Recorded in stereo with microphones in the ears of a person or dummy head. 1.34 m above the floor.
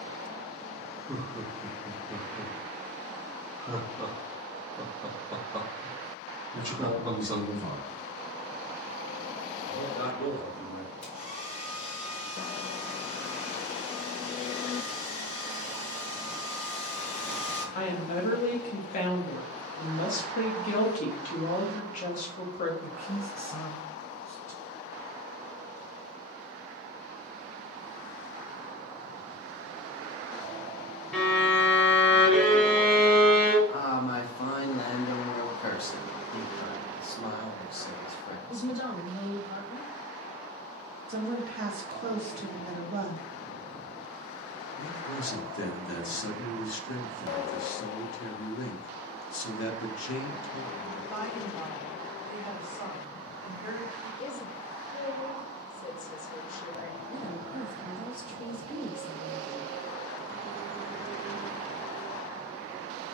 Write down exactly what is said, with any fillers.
Eu te dava bagunçado com o Val. É, dá boa, né? I am utterly confounded and must plead guilty to all your just reproaches. Ah, my fine landowner person, you kindly smile and say his friend. Is Madame in the apartment? So I'm going to pass close to him at a run. What was it then that suddenly strengthened the solitary link, so that the Jane told me? By and by, they had a son, and very isn't it? Said Sister Sherry. What on earth can those trees be?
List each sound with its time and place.
1.1 s laughter: 15° right (ahead or behind), 0.8 m
6.5 s a man speaking: 25° right (ahead or behind), 1.3 m
9.6 s a man speaking: 60° left (ahead or behind), 0.7 m
11.0 s a hair dryer: 30° left (ahead or behind), 0.6 m
17.8 s a woman speaking: 40° left (ahead or behind), 0.5 m
22.8 s a man speaking: 10° right (ahead or behind), 1.4 m
31.1 s a violin: 5° right (ahead or behind), 0.8 m
33.7 s a man speaking: 25° left (ahead or behind), 0.6 m
38.5 s a woman speaking: 50° left (ahead or behind), 1.0 m
41.1 s a woman speaking: 55° right (ahead or behind), 0.7 m
44.8 s a man speaking: 60° left (ahead or behind), 0.6 m
51.1 s a woman speaking: 15° right (ahead or behind), 1.3 m
54.2 s a woman speaking: 70° left (ahead or behind), 1.1 m
57.1 s a woman speaking: 20° left (ahead or behind), 1.1 m